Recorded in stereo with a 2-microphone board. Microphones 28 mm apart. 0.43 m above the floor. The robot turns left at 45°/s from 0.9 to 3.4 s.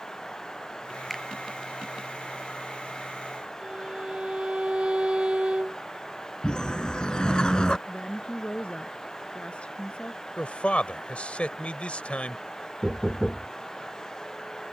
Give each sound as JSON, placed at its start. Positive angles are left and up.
{"t": 1.1, "sound": "a finger snap", "side_deg": 0}
{"t": 3.6, "sound": "a violin", "side_deg": -35}
{"t": 6.4, "sound": "a whoosh", "side_deg": 30}
{"t": 7.9, "sound": "a woman speaking", "side_deg": 50}
{"t": 10.4, "sound": "a man speaking", "side_deg": 60}
{"t": 12.8, "sound": "knocking", "side_deg": 10}